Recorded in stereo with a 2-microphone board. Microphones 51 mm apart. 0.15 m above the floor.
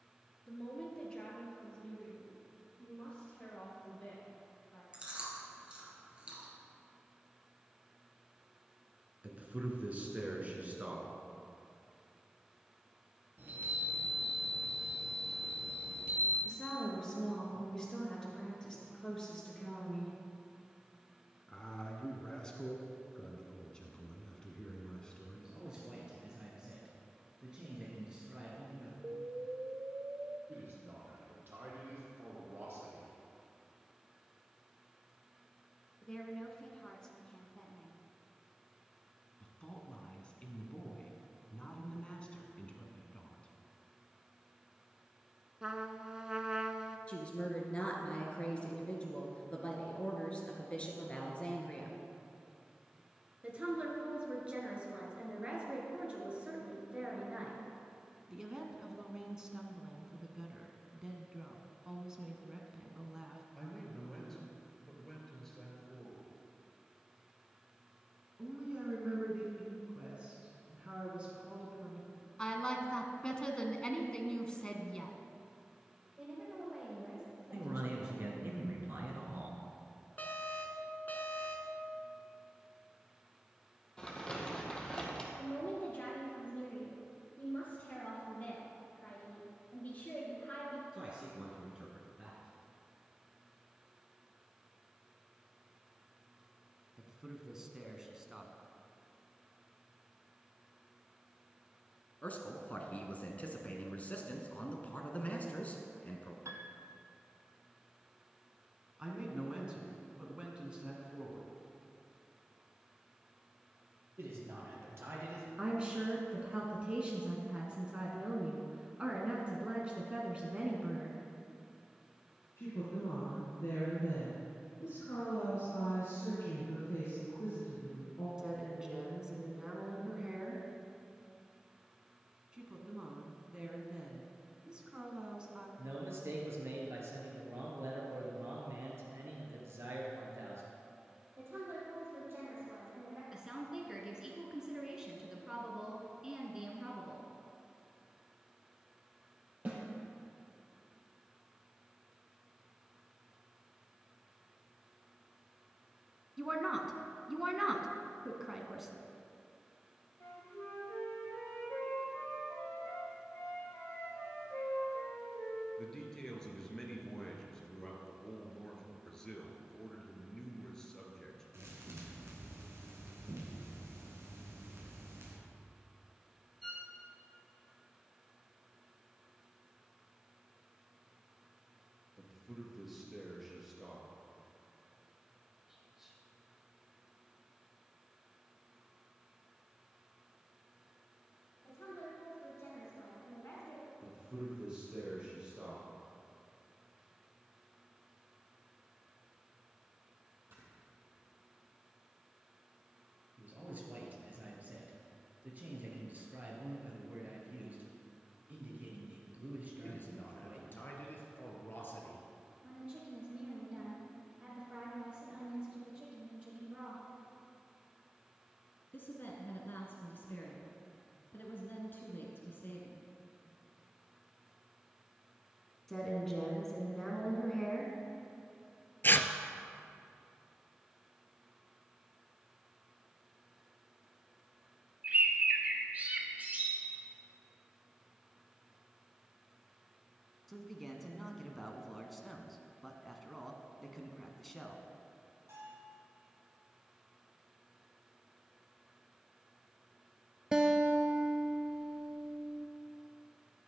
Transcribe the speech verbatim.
The moment the dragon comes near you, you must tear off the veil, like that. At the foot of the stairs, she stopped. The salad was small, but we still had to practice the closest economy. Ah, you rascal, cried the old gentleman after hearing my story. Always fight, as I've said. The change I can describe only by... It is not appetite, it is ferocity. There were no faint hearts in the camp that night. The fault lies in the boy, not in the master, interrupted Gaunt. She was murdered not by a crazed individual, but by the orders of the Bishop of Alexandria. The tumbler pools were generous ones, and the raspberry cordial was certainly very nice. The event of Lorraine stumbling for the gutter, dead drunk, always made the rectangle laugh. I made no answer, but went and sat forward. Only I remember the inquest, and how I was called upon. I like that better than anything you've said yet. They never go away, Lewis. They were unable to get any reply at all. The moment the dragon comes near you, you must tear off the veil, cried he, and be sure you hide the... So I seek one to interpret that. At the foot of the stairs, she stopped. Erskine thought he was anticipating resistance on the part of the masters, and pro... I made no answer, but went and sat forward. It is not appetite, it is... I'm sure the palpitations I've had since I've known you are enough to blanch the feathers of any bird. She put them on, there and then, Miss Carlyle's eyes searching her face inquisitively. Altered and gems and enamel in her hair. She put them on, there and then, Miss Carlyle's eyes... No mistake was made by sending the wrong letter or the wrong man to any of the desired one thousand. The tumbler pools were generous ones, and the... A sound thinker gives equal consideration to the probable and the improbable. You are not! You are not! Quick cried hoarsely. The details of his many voyages throughout the whole north of Brazil afforded him numerous subjects. At the foot of this stair, she stopped. The tumbler pools were generous ones, and the raspberry... At the foot of this stair, she stopped. He was always white, as I've said. The change I can describe only by the word I've used, indicating a bluish darkness about white. It is ferocity. When the chicken is nearly done, add the fried rice and onions to the chicken and chicken broth. This event had at last been spared, but it was then too late to be saved. Set in gems and enamel in her hair. So they began to knock it about with large stones, but after all, they couldn't crack the shell.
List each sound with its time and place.
0.5 s a woman speaking: 15° left (ahead or behind), 1.8 m; by 4.8 s 25° left (ahead or behind), 6.5 m
4.9 s chewing: 25° right (ahead or behind), 3 m
9.2 s a man speaking: 35° right (ahead or behind), 1.9 m
13.4 s a chime: 55° right (ahead or behind), 3.5 m
16.4 s a woman speaking: 10° left (ahead or behind), 2.5 m
21.5 s a man speaking: 15° left (ahead or behind), 1.1 m
25.3 s a man speaking: 20° right (ahead or behind), 2 m
29.0 s an explosion: 45° right (ahead or behind), 0.7 m
30.5 s a man speaking: 45° right (ahead or behind), 4.5 m
36.0 s a woman speaking: 15° left (ahead or behind), 1.4 m
39.4 s a woman speaking: 25° left (ahead or behind), 1.4 m
45.6 s a trumpet: 15° right (ahead or behind), 0.6 m
47.1 s a woman speaking: 25° left (ahead or behind), 2 m
53.4 s a woman speaking: 25° right (ahead or behind), 3 m
58.3 s a woman speaking: 10° right (ahead or behind), 1.1 m
63.5 s a man speaking: 10° left (ahead or behind), 3 m
68.4 s a woman speaking: 25° right (ahead or behind), 1.7 m
72.4 s a woman speaking: 15° left (ahead or behind), 1.1 m
76.2 s a woman speaking: 10° right (ahead or behind), 4 m
77.5 s a man speaking: 50° right (ahead or behind), 2 m
80.2 s an alarm: 40° left (ahead or behind), 1.1 m
84.0 s crumpling: 15° left (ahead or behind), 2.0 m
85.4 s a woman speaking: 30° left (ahead or behind), 2 m
90.9 s a man speaking: 20° right (ahead or behind), 1.6 m
97.0 s a man speaking: 10° right (ahead or behind), 1.1 m
102.2 s a man speaking: 30° left (ahead or behind), 1.4 m
106.5 s a piano: 80° right, 0.9 m
109.0 s a man speaking: 20° right (ahead or behind), 1.8 m
114.2 s a man speaking: 60° right (ahead or behind), 4 m
115.6 s a woman speaking: 20° right (ahead or behind), 1.2 m
122.6 s a woman speaking: 70° left (ahead or behind), 4.5 m
128.4 s a woman speaking: 15° right (ahead or behind), 1.6 m
132.5 s a woman speaking: 20° right (ahead or behind), 1.5 m
135.8 s a man speaking: 65° right (ahead or behind), 3 m
141.4 s a woman speaking: 50° right (ahead or behind), 3.5 m
143.3 s a woman speaking: 15° right (ahead or behind), 1.5 m
149.7 s a snare drum: 40° right (ahead or behind), 4 m
156.4 s a woman speaking: 5° right (ahead or behind), 1.1 m
160.2 s a flute: 60° left (ahead or behind), 3 m
165.8 s a man speaking: 10° left (ahead or behind), 2 m
171.5 s a thud: 65° right (ahead or behind), 4 m
176.6 s a violin: 10° left (ahead or behind), 2.5 m
182.2 s a man speaking: 5° right (ahead or behind), 3 m
185.7 s whispering: 10° right (ahead or behind), 4 m
191.6 s a woman speaking: 65° left (ahead or behind), 3.5 m
194.0 s a man speaking: 20° right (ahead or behind), 3 m
200.5 s snoring: 55° right (ahead or behind), 3 m
203.4 s a man speaking: 35° right (ahead or behind), 3 m
209.8 s a man speaking: 45° left (ahead or behind), 2.5 m
212.6 s a woman speaking: 25° right (ahead or behind), 4.5 m
218.9 s a woman speaking: 45° left (ahead or behind), 1.5 m
225.9 s a woman speaking: 10° left (ahead or behind), 1.4 m
229.0 s tearing paper: 45° left (ahead or behind), 0.5 m
235.0 s a bird: 35° right (ahead or behind), 1.4 m
240.5 s a man speaking: centre (ahead or behind), 1.0 m
245.5 s a bell: 65° right (ahead or behind), 4 m
250.5 s a guitar: 15° right (ahead or behind), 0.8 m